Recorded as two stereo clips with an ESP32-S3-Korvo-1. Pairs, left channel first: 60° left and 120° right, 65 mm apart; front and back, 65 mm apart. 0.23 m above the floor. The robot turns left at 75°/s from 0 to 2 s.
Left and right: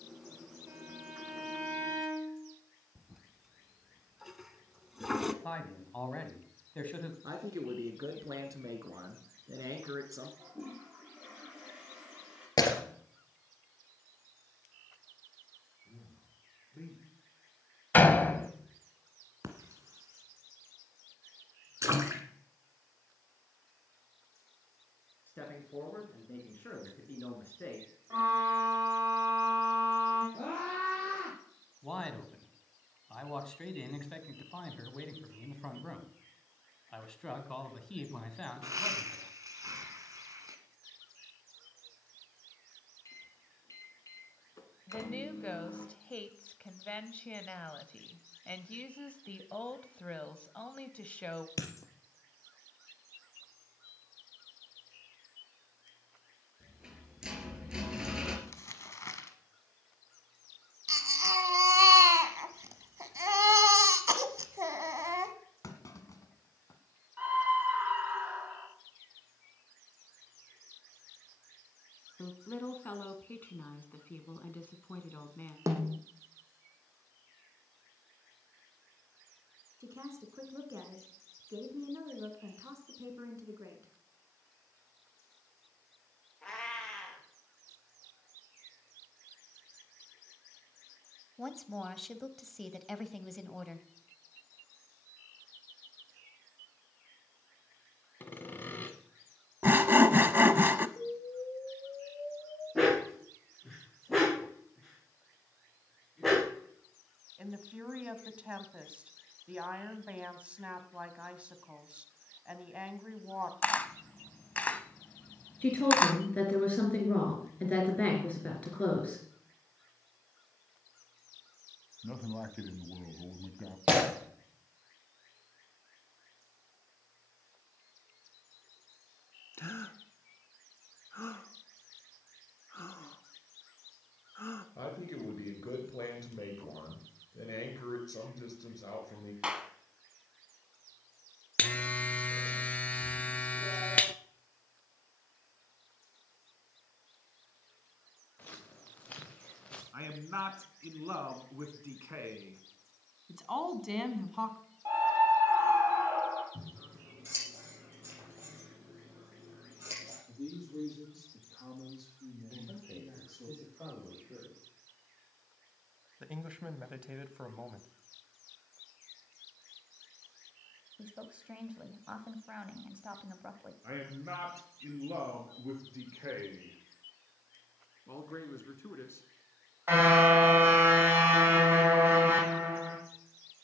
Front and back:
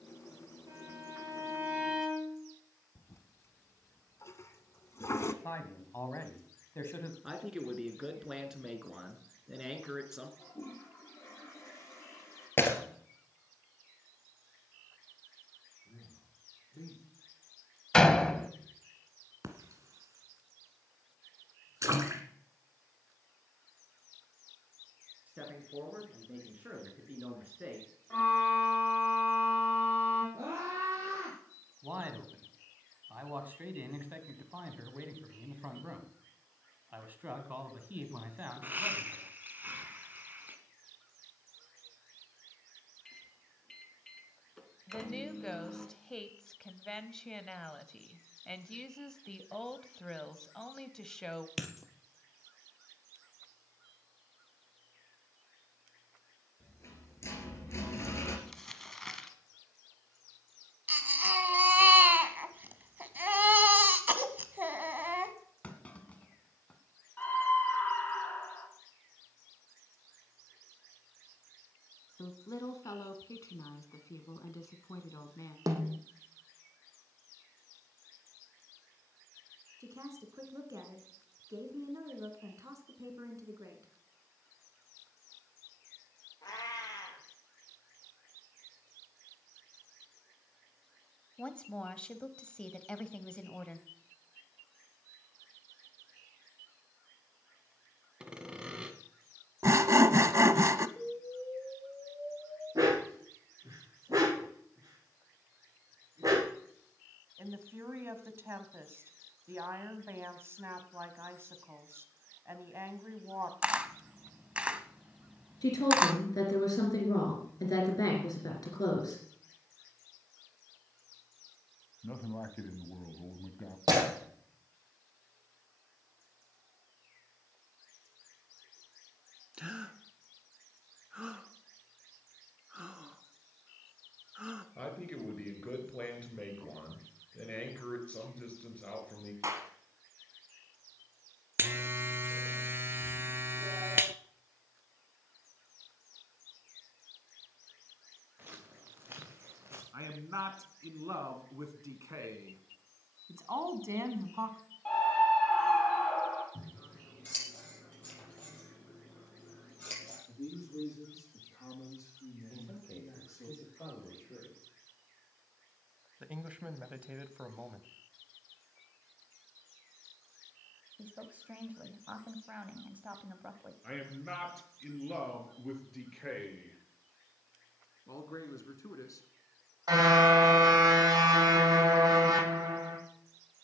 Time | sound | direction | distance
0.7 | a violin | 160° right | 6 m
3.0 | a toilet flushing | 35° right | 1.0 m
5.4 | a man speaking | 10° left | 1.9 m
7.2 | a man speaking | 100° right | 2.5 m
10.4 | a toilet flushing | 45° right | 6.5 m
12.6 | breaking glass | 55° left | 2.5 m
15.8 | a man speaking | 10° right | 4 m
17.9 | a door slam | 65° left | 1.1 m
19.4 | a splash | 150° right | 2.0 m
25.3 | a man speaking | 115° left | 3.5 m
28.1 | a violin | 65° right | 6.5 m
30.3 | a scream | 135° left | 4.5 m
31.8 | a man speaking | 135° left | 1.8 m
38.6 | laughter | 125° right | 2.5 m
43.0 | a microwave | 80° left | 2 m
44.9 | a woman speaking | 65° left | 1.1 m
51.6 | a dropped coin | 90° left | 1.7 m
56.6 | a rattle | 40° right | 3 m
58.5 | crumpling | 80° left | 1.5 m
60.9 | a baby crying | 130° right | 1.3 m
65.6 | a clunk | 65° left | 2.0 m
67.2 | a scream | 60° right | 3 m
72.2 | a woman speaking | 5° left | 2 m
75.7 | a snare drum | 160° right | 2.5 m
79.8 | a woman speaking | 155° right | 3 m
86.4 | a cat meowing | 20° right | 6 m
91.4 | a woman speaking | 25° right | 1.1 m
98.2 | sawing | 110° left | 1.6 m
99.6 | sawing | 165° right | 0.7 m
101.0 | an explosion | 70° left | 2.5 m
102.8 | a dog barking | 150° left | 4.5 m
107.4 | a woman speaking | straight behind | 1.6 m
113.6 | a camera shutter | 115° left | 0.9 m
115.6 | a woman speaking | 5° right | 3.5 m
122.0 | a man speaking | 25° right | 1.2 m
123.9 | breaking glass | 170° left | 5.5 m
129.5 | a gasp | 110° left | 1.1 m
134.8 | a man speaking | 70° left | 4 m
139.4 | a clap | 170° left | 1.7 m
141.6 | a buzzer | 130° left | 0.6 m
148.4 | footsteps | 120° left | 3.5 m
149.9 | a man speaking | 165° right | 2 m
153.3 | a woman speaking | 160° left | 1.9 m
154.8 | a scream | 75° right | 8 m
156.6 | scissors | 65° right | 6.5 m
160.3 | a man speaking | 35° right | 9 m
162.5 | a man speaking | 50° right | 7.5 m
166.2 | a man speaking | 160° right | 1.1 m
171.0 | a woman speaking | 165° right | 1.2 m
173.8 | a man speaking | 85° right | 4.5 m
178.1 | a man speaking | 15° left | 2.5 m
179.9 | a car horn | 175° right | 4.5 m